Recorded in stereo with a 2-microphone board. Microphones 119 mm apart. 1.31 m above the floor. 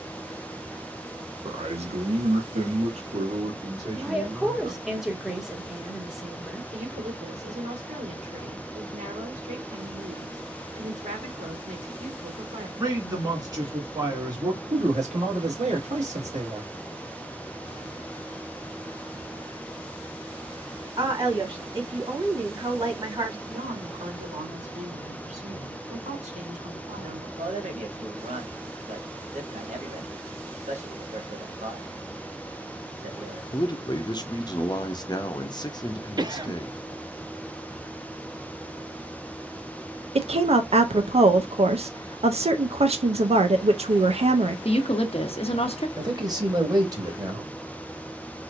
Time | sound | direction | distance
1.4 | a man speaking | 45° right (ahead or behind) | 1.1 m
4.0 | a woman speaking | 5° right (ahead or behind) | 1.2 m
6.7 | a woman speaking | 70° right (ahead or behind) | 2.5 m
12.8 | a man speaking | 35° right (ahead or behind) | 1.9 m
14.7 | a man speaking | 75° right (ahead or behind) | 1.7 m
21.0 | a woman speaking | 40° right (ahead or behind) | 2 m
23.5 | a woman speaking | 75° right (ahead or behind) | 2.5 m
27.4 | a man speaking | 75° right (ahead or behind) | 1.5 m
33.5 | a man speaking | 35° left (ahead or behind) | 0.6 m
36.2 | a cough | 35° right (ahead or behind) | 0.6 m
40.1 | a woman speaking | 60° right (ahead or behind) | 0.5 m
44.6 | a woman speaking | 55° left (ahead or behind) | 0.9 m
46.0 | a man speaking | 35° right (ahead or behind) | 1.3 m